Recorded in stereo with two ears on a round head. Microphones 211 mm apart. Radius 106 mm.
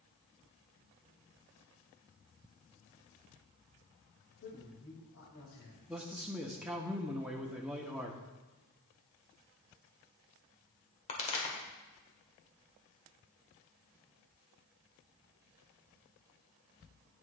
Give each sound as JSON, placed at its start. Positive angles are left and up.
{"t": 4.4, "sound": "a man speaking", "side_deg": 65, "distance_m": 4.5}
{"t": 5.9, "sound": "a man speaking", "side_deg": -5, "distance_m": 0.9}
{"t": 11.1, "sound": "a pop", "side_deg": 30, "distance_m": 1.8}